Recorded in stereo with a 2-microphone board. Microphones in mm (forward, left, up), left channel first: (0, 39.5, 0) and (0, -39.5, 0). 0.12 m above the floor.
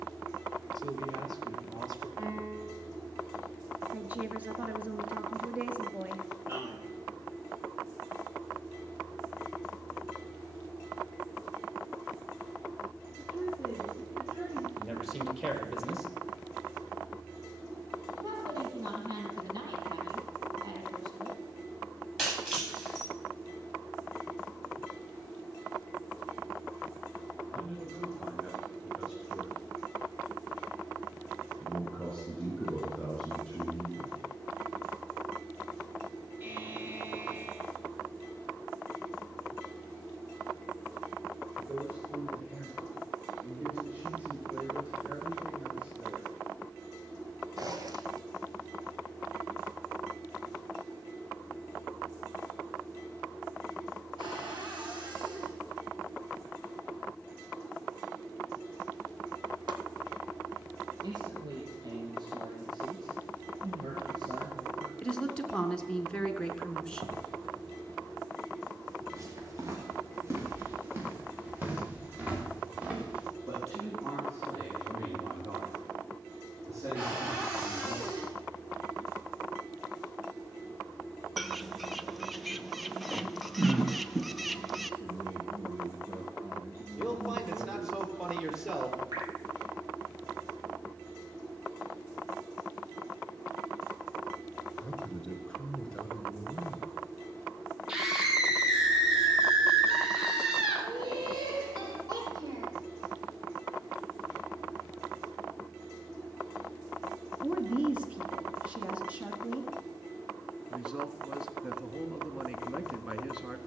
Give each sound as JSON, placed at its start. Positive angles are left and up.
{"t": 0.8, "sound": "a man speaking", "side_deg": -50, "distance_m": 2.0}
{"t": 2.2, "sound": "a piano", "side_deg": -35, "distance_m": 6.5}
{"t": 3.9, "sound": "a woman speaking", "side_deg": -20, "distance_m": 1.8}
{"t": 6.5, "sound": "a man speaking", "side_deg": -30, "distance_m": 4.5}
{"t": 13.2, "sound": "a woman speaking", "side_deg": -25, "distance_m": 8.0}
{"t": 14.8, "sound": "a man speaking", "side_deg": 0, "distance_m": 3.0}
{"t": 18.2, "sound": "a woman speaking", "side_deg": -55, "distance_m": 4.5}
{"t": 22.2, "sound": "breaking glass", "side_deg": -5, "distance_m": 6.0}
{"t": 27.5, "sound": "a man speaking", "side_deg": -5, "distance_m": 7.0}
{"t": 31.6, "sound": "a man speaking", "side_deg": 5, "distance_m": 5.0}
{"t": 36.4, "sound": "a buzzer", "side_deg": -30, "distance_m": 2.5}
{"t": 41.5, "sound": "a man speaking", "side_deg": -15, "distance_m": 8.5}
{"t": 47.6, "sound": "a zipper", "side_deg": -50, "distance_m": 1.2}
{"t": 54.2, "sound": "a cupboard door", "side_deg": -80, "distance_m": 5.0}
{"t": 59.7, "sound": "chopping", "side_deg": -75, "distance_m": 1.6}
{"t": 61.0, "sound": "a man speaking", "side_deg": -60, "distance_m": 3.0}
{"t": 65.0, "sound": "a woman speaking", "side_deg": 10, "distance_m": 1.3}
{"t": 66.9, "sound": "footsteps", "side_deg": -70, "distance_m": 2.5}
{"t": 73.5, "sound": "a man speaking", "side_deg": -40, "distance_m": 7.5}
{"t": 77.0, "sound": "a cupboard door", "side_deg": -15, "distance_m": 5.5}
{"t": 81.4, "sound": "a bird", "side_deg": 0, "distance_m": 0.6}
{"t": 85.0, "sound": "a man speaking", "side_deg": -45, "distance_m": 2.5}
{"t": 87.0, "sound": "a man speaking", "side_deg": -5, "distance_m": 2.5}
{"t": 89.1, "sound": "dripping", "side_deg": -50, "distance_m": 3.5}
{"t": 94.8, "sound": "a man speaking", "side_deg": 10, "distance_m": 1.6}
{"t": 97.9, "sound": "a scream", "side_deg": -5, "distance_m": 3.0}
{"t": 100.8, "sound": "laughter", "side_deg": -75, "distance_m": 5.0}
{"t": 102.1, "sound": "a child speaking", "side_deg": -50, "distance_m": 3.5}
{"t": 107.4, "sound": "a woman speaking", "side_deg": -15, "distance_m": 1.7}
{"t": 110.7, "sound": "a man speaking", "side_deg": -10, "distance_m": 1.1}